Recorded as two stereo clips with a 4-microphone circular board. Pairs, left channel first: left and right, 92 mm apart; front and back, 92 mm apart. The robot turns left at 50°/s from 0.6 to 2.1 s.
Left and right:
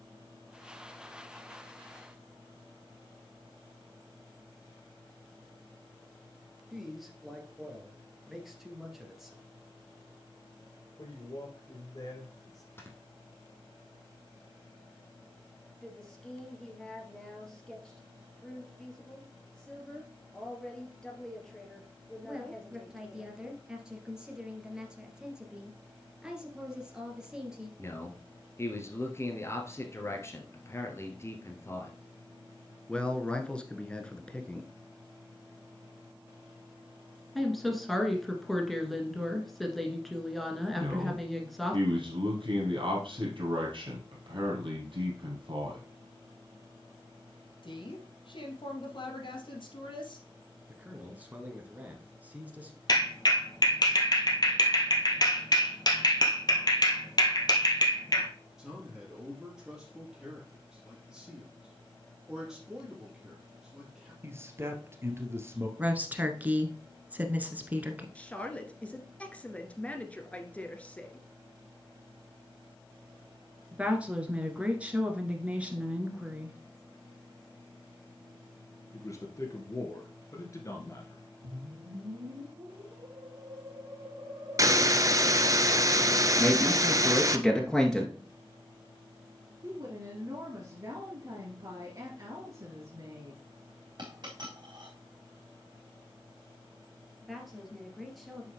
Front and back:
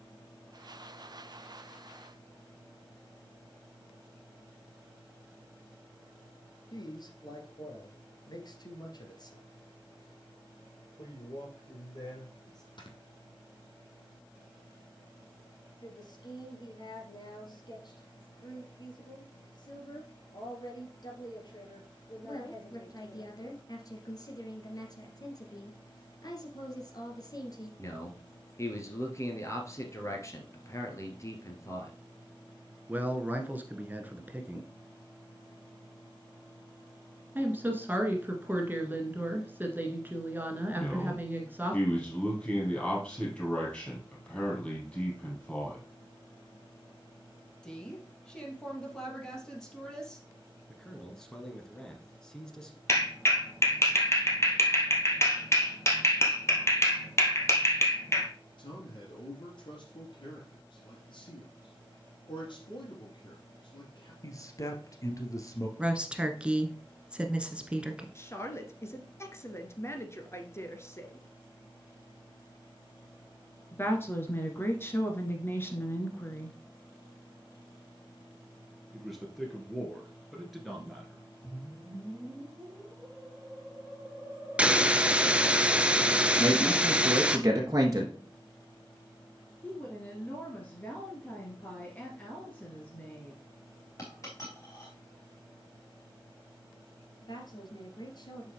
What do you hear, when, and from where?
6.7 s a man speaking: straight ahead, 1.8 m
11.0 s a man speaking: 40° left, 5 m
12.8 s snoring: 25° left, 1.8 m
15.8 s a woman speaking: 10° left, 2.5 m
22.2 s a woman speaking: 10° right, 2.0 m
27.8 s a man speaking: 40° left, 1.8 m
32.9 s a man speaking: 150° left, 1.1 m
37.4 s a woman speaking: straight behind, 1.7 m
40.8 s a man speaking: 75° right, 3.5 m
47.6 s a woman speaking: 80° left, 2.5 m
50.7 s a man speaking: 65° right, 1.6 m
52.9 s a clap: 55° left, 2.5 m
58.6 s a man speaking: 5° right, 3 m
64.2 s a man speaking: 35° right, 1.6 m
65.8 s a woman speaking: 125° right, 1.1 m
68.2 s a woman speaking: 25° left, 1.3 m
73.7 s a woman speaking: 25° right, 1.5 m
78.9 s a man speaking: 90° left, 1.5 m
81.4 s a whoosh: 105° right, 2.5 m
84.6 s a hiss: 110° right, 0.7 m
86.4 s a man speaking: 175° left, 1.3 m
89.6 s a woman speaking: 65° right, 1.7 m
94.0 s a dropped coin: 50° right, 3.5 m
97.2 s a woman speaking: straight ahead, 2 m